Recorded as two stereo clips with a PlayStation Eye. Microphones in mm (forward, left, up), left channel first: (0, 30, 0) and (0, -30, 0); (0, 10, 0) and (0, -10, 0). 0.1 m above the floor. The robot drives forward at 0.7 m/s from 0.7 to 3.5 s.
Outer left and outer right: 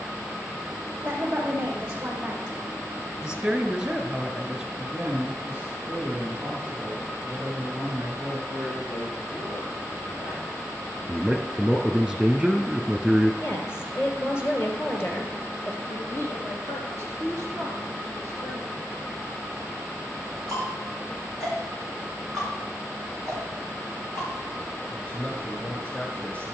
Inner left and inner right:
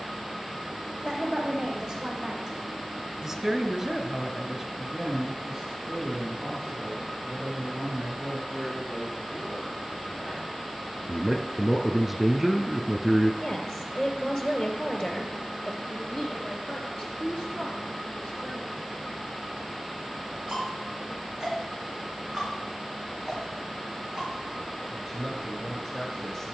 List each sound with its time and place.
1.0 s a woman speaking: 25° right (ahead or behind), 4.5 m; by 2.6 s 20° right (ahead or behind), 5.5 m
3.2 s a woman speaking: 15° right (ahead or behind), 1.3 m; by 4.7 s 10° right (ahead or behind), 1.3 m
4.8 s a man speaking: 15° right (ahead or behind), 5.5 m
8.5 s a man speaking: 55° left (ahead or behind), 6.5 m
11.1 s a man speaking: centre (ahead or behind), 1.2 m
13.4 s a woman speaking: 45° left (ahead or behind), 2.5 m
15.9 s a woman speaking: 45° left (ahead or behind), 4.5 m
20.5 s ticking: 10° left (ahead or behind), 6.5 m
24.9 s a man speaking: 25° left (ahead or behind), 1.8 m